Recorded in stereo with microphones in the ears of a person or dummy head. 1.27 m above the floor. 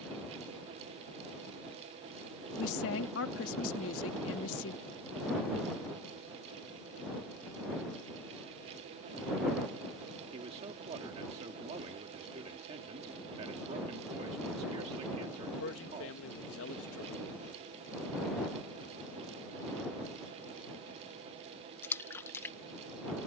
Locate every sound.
2.6 s a woman speaking: 70° left (ahead or behind)
10.3 s a man speaking: 35° right (ahead or behind)
15.6 s a man speaking: 70° left (ahead or behind)
21.8 s a splash: 10° left (ahead or behind)